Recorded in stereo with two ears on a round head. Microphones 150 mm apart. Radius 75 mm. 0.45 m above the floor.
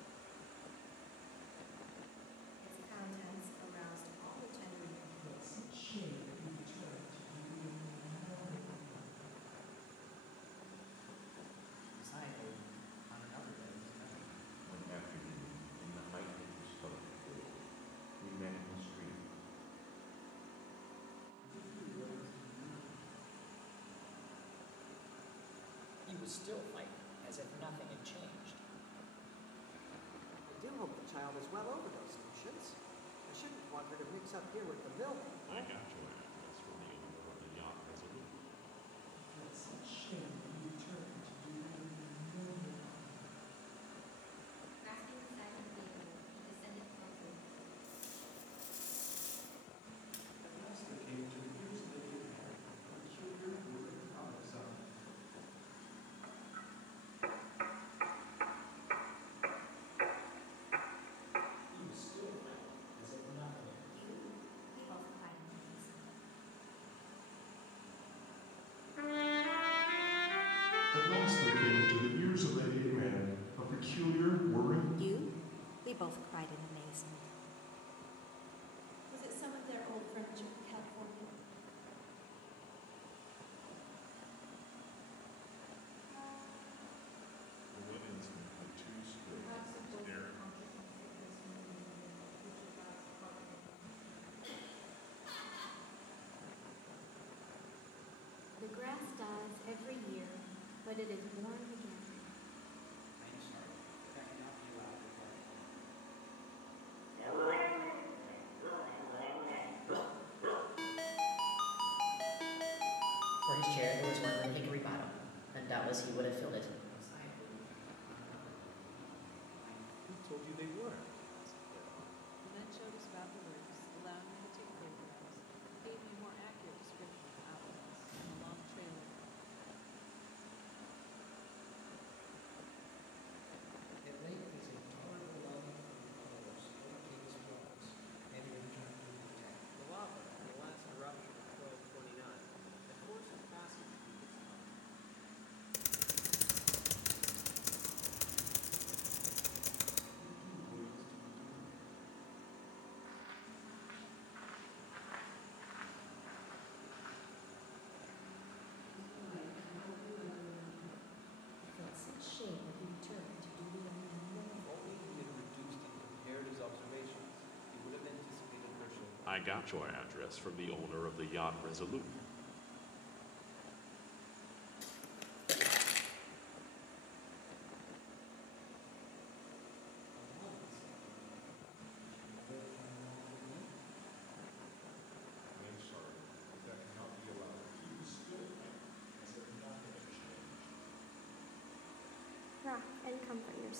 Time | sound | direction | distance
2.6 | a woman speaking | 60° left (ahead or behind) | 2.5 m
5.0 | a woman speaking | 30° left (ahead or behind) | 3 m
12.0 | a man speaking | 25° left (ahead or behind) | 2.5 m
14.7 | a man speaking | 15° left (ahead or behind) | 1.8 m
21.4 | a man speaking | 15° left (ahead or behind) | 4.5 m
26.1 | a man speaking | centre (ahead or behind) | 1.9 m
30.5 | a man speaking | 25° right (ahead or behind) | 1.0 m
35.5 | a man speaking | 40° right (ahead or behind) | 1.3 m
39.2 | a woman speaking | 70° left (ahead or behind) | 5.5 m
44.8 | a woman speaking | 40° left (ahead or behind) | 5.5 m
47.8 | tape being pulled | 70° left (ahead or behind) | 2.5 m
50.4 | a man speaking | 45° left (ahead or behind) | 3 m
56.2 | hammering | 50° right (ahead or behind) | 0.9 m
61.7 | a man speaking | 65° left (ahead or behind) | 5.5 m
63.9 | a woman speaking | 25° left (ahead or behind) | 3.5 m
69.0 | a trumpet | 70° left (ahead or behind) | 2 m
70.9 | a man speaking | 25° left (ahead or behind) | 3.5 m
75.0 | a woman speaking | 30° left (ahead or behind) | 0.8 m
79.1 | a woman speaking | 40° right (ahead or behind) | 1.4 m
86.1 | a guitar | 70° left (ahead or behind) | 4.5 m
87.7 | a man speaking | 70° left (ahead or behind) | 2 m
89.3 | a woman speaking | 15° left (ahead or behind) | 2.5 m
94.4 | laughter | 70° left (ahead or behind) | 5.5 m
98.6 | a woman speaking | 10° right (ahead or behind) | 1.5 m
103.2 | a man speaking | 65° left (ahead or behind) | 3 m
107.2 | a dog barking | 55° right (ahead or behind) | 1.8 m
110.8 | a ringtone | centre (ahead or behind) | 0.6 m
113.5 | a man speaking | 20° left (ahead or behind) | 2.5 m
117.0 | a man speaking | 50° left (ahead or behind) | 5.5 m
120.1 | a man speaking | 20° right (ahead or behind) | 0.8 m
122.4 | a woman speaking | 20° left (ahead or behind) | 0.7 m
128.1 | a camera shutter | 45° left (ahead or behind) | 5.5 m
134.0 | a man speaking | 65° left (ahead or behind) | 2 m
139.8 | a man speaking | 10° left (ahead or behind) | 1.3 m
145.7 | typing on a keyboard | 40° left (ahead or behind) | 0.6 m
150.1 | a man speaking | 35° right (ahead or behind) | 2.5 m
153.1 | footsteps | 30° right (ahead or behind) | 3 m
158.9 | a woman speaking | 40° left (ahead or behind) | 5 m
161.6 | a woman speaking | 25° left (ahead or behind) | 1.2 m
164.5 | a man speaking | 30° left (ahead or behind) | 1.7 m
169.3 | a man speaking | centre (ahead or behind) | 0.7 m
174.8 | a pop | 75° left (ahead or behind) | 0.8 m
180.2 | a man speaking | 75° left (ahead or behind) | 5 m
185.6 | a man speaking | 30° right (ahead or behind) | 2 m
187.8 | a man speaking | 60° left (ahead or behind) | 6 m
192.6 | a woman speaking | 15° right (ahead or behind) | 0.7 m